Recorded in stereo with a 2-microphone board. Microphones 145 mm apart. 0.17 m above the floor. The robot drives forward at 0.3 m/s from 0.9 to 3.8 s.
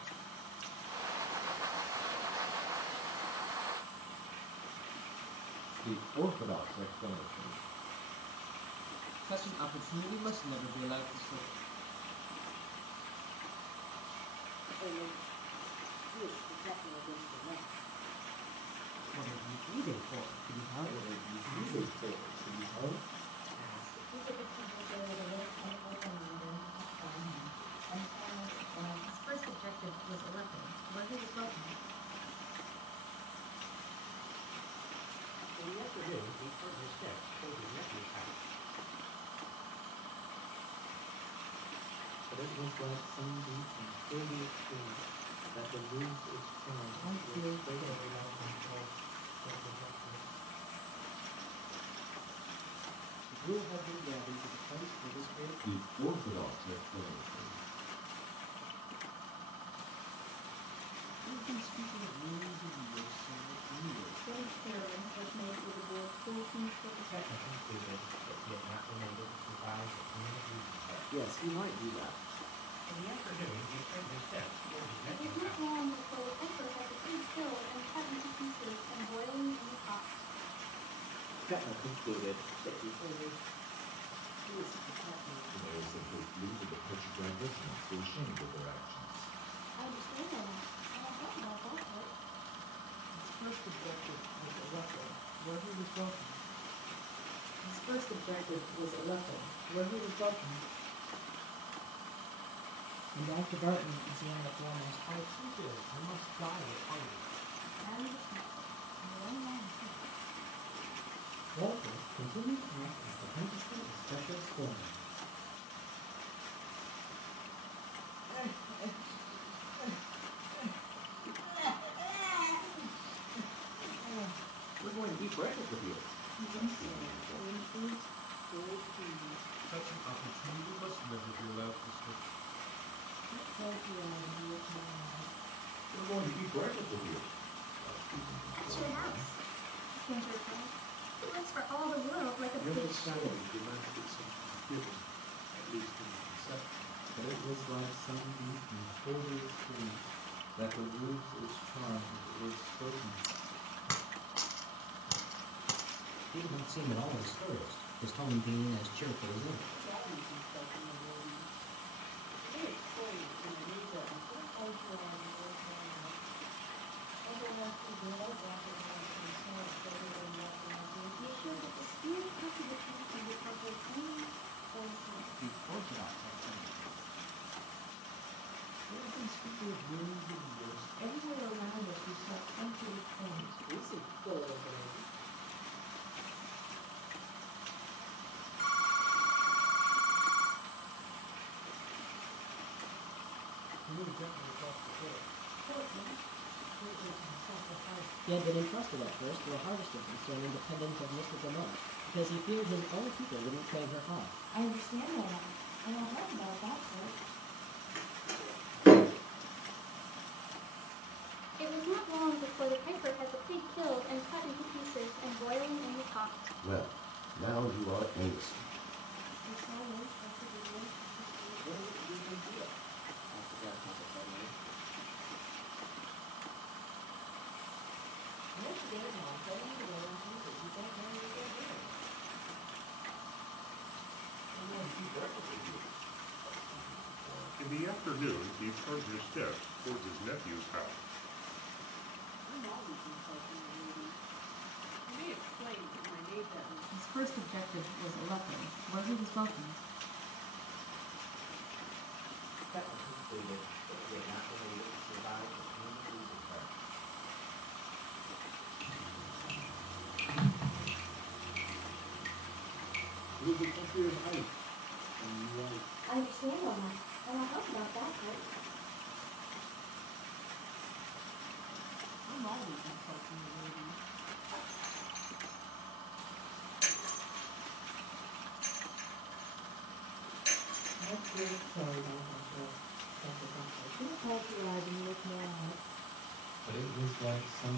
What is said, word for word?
The orthodox explanation. Such an opportunity must never be allowed to slip. Jewish protecting against the rest. What are you reading for, sweetheart? What are you reading for, sweetheart? Ask. He's a contributor with a website open order by him. And says that his first objective was Aleppo, where he was welcome. In the afternoon, he turned his steps toward his nephew's house. But it was like some deep and curious dream that will lose its charm. I feel very like myself, said the doctor. The group had been gathered to the place for this great the orthodox explanation. We've been speaking of millions of years simultaneously. What experiment was made with the board fourteen forty? Checker concluded that he had not been able to survive the pain of losing her. Yes, he might do that. In the afternoon, he turned his steps toward his nephew's house. It was not long before the emperor had the food filled and cut into pieces and boiling in the pot. Checker concluded that he ordered his department. The mayor simply flew to the picture grandismals were ashamed of their actions. I understand all that. I have thought about that part. His first objective was Aleppo, where he was welcome. His first objective was Aleppo, where he was welcome. And that department is one of the foremost. My truth is, I must die with hunger. And the people. And a long line, too. Walter continued to act as the Hunterston specialist foreman. We're going to eat breakfast with you. Such an opportunity must never be allowed to slip. What told you I would be with my eyes? We're going to eat breakfast with you. At your house. Can't you reply? It looks for all the world like a big shoe. Demanded something given, at least in conception. But it was like some deep and holy experience that would lose its charm if it were spoken. He did not seem at all discouraged, his tone being as cheerful as ever. It's always insulting the lady. Let me explain when I made that. What told you I was with my eyes? Uncle has to do it. Walter has himself better than walking with you. You show that the spirit contradiction can be conquered only by silence. The orthodox explanation. We've been speaking of millions of years. Everywhere around us we saw unfitted coins. Easy, door opening. He moved gently across the floor. Portland. He had been entrusted at first to a harvester concern independent of Mister Vermont, because he feared his own people wouldn't train her hard. I understand all that, and I'll talk about that part. It was not long before the piper had the pig killed and cut into pieces and boiling in the pot. Well, now you are innocent. You saw no special video of the street. What is it you can do it? asked the grasshopper suddenly. And then she goes on, telling me the way I'm hungry. You don't know what they're doing. We're going to eat breakfast with you. In the afternoon, he turned his steps towards his nephew's house. I'm always insulting the lady. Let me explain when I made that. His first objective was Aleppo, where he was welcome. Pepper concluded that he had not been able to survive the pain of losing her. It is a country of ice and white. I understand all that, and I'll talk about that part. I'm always insulting the lady. I feel sorry about that part, said the doctor. Who told you I didn't look more at? But it was like some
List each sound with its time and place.
5.8 s a man speaking: 50° right (ahead or behind), 4.5 m
9.3 s a man speaking: 30° right (ahead or behind), 1.4 m
14.8 s a woman speaking: 55° right (ahead or behind), 6 m
19.1 s a woman speaking: centre (ahead or behind), 1.0 m
20.9 s a woman speaking: 40° right (ahead or behind), 5.5 m
24.1 s a woman speaking: 20° right (ahead or behind), 4 m
29.1 s a woman speaking: 5° left (ahead or behind), 1.3 m
35.6 s a man speaking: 25° left (ahead or behind), 1.2 m
42.3 s a man speaking: 15° left (ahead or behind), 2.0 m
47.0 s a man speaking: 55° right (ahead or behind), 4.5 m
53.3 s a man speaking: 15° right (ahead or behind), 1.0 m
55.6 s a man speaking: 40° left (ahead or behind), 2 m
61.2 s a man speaking: 25° right (ahead or behind), 1.4 m
64.3 s a woman speaking: 15° left (ahead or behind), 2 m
67.1 s a man speaking: 10° right (ahead or behind), 3.5 m
71.1 s a man speaking: 20° left (ahead or behind), 1.0 m
72.9 s a man speaking: 5° right (ahead or behind), 3.5 m
75.1 s a woman speaking: 15° left (ahead or behind), 1.2 m
81.5 s a man speaking: 10° left (ahead or behind), 1.8 m
83.0 s a woman speaking: 40° right (ahead or behind), 5 m
85.5 s a man speaking: 20° right (ahead or behind), 3 m
89.8 s a woman speaking: 40° right (ahead or behind), 3 m
93.1 s a woman speaking: 55° right (ahead or behind), 3.5 m
97.6 s a woman speaking: 25° right (ahead or behind), 3 m
103.2 s a woman speaking: 55° right (ahead or behind), 2.5 m
105.1 s a man speaking: 10° left (ahead or behind), 1.2 m
107.8 s a woman speaking: 20° right (ahead or behind), 1.3 m
111.5 s a man speaking: 25° right (ahead or behind), 2 m
118.3 s crying: 40° left (ahead or behind), 1.7 m
124.8 s a man speaking: 20° left (ahead or behind), 1.3 m
126.4 s a woman speaking: 30° left (ahead or behind), 1.4 m
129.7 s a man speaking: 20° left (ahead or behind), 1.6 m
133.3 s a woman speaking: 50° right (ahead or behind), 3 m
135.9 s a man speaking: 20° right (ahead or behind), 3 m
138.5 s a woman speaking: 10° left (ahead or behind), 1.4 m
142.6 s a man speaking: centre (ahead or behind), 1.8 m
147.2 s a man speaking: 20° right (ahead or behind), 1.8 m
153.2 s a dropped coin: 15° left (ahead or behind), 0.9 m
156.3 s a man speaking: 40° left (ahead or behind), 1.3 m
159.7 s a woman speaking: 30° right (ahead or behind), 4 m
164.3 s a woman speaking: 30° right (ahead or behind), 4 m
171.2 s a woman speaking: 10° right (ahead or behind), 2 m
175.4 s a man speaking: 20° right (ahead or behind), 1.1 m
178.9 s a man speaking: 30° right (ahead or behind), 1.5 m
181.0 s a woman speaking: 35° right (ahead or behind), 2 m
183.7 s a man speaking: 20° right (ahead or behind), 2.5 m
188.6 s a phone ringing: 25° left (ahead or behind), 0.9 m
193.9 s a man speaking: 45° right (ahead or behind), 5 m
195.6 s a man speaking: 40° right (ahead or behind), 4 m
198.3 s a man speaking: 40° right (ahead or behind), 1.6 m
204.5 s a woman speaking: 35° left (ahead or behind), 2 m
207.9 s a door slam: 15° right (ahead or behind), 2 m
211.6 s a woman speaking: 10° right (ahead or behind), 1.8 m
216.6 s a man speaking: 35° left (ahead or behind), 1.8 m
219.5 s a woman speaking: 30° right (ahead or behind), 3 m
221.7 s a man speaking: 5° right (ahead or behind), 2.5 m
228.5 s a woman speaking: 30° right (ahead or behind), 2.5 m
234.5 s a man speaking: 35° right (ahead or behind), 4 m
237.6 s a man speaking: 10° left (ahead or behind), 1.5 m
242.5 s a woman speaking: 5° right (ahead or behind), 2.5 m
246.9 s a woman speaking: 20° right (ahead or behind), 1.1 m
252.7 s a man speaking: 25° right (ahead or behind), 4.5 m
258.8 s dripping: centre (ahead or behind), 2.5 m
263.4 s a man speaking: 20° left (ahead or behind), 2 m
266.1 s a woman speaking: 35° right (ahead or behind), 4 m
272.3 s a woman speaking: 25° right (ahead or behind), 1.3 m
274.5 s a doorbell: 35° right (ahead or behind), 5 m
281.0 s a man speaking: 25° right (ahead or behind), 4.5 m
284.0 s a woman speaking: 50° right (ahead or behind), 5 m
286.7 s a man speaking: 5° right (ahead or behind), 3 m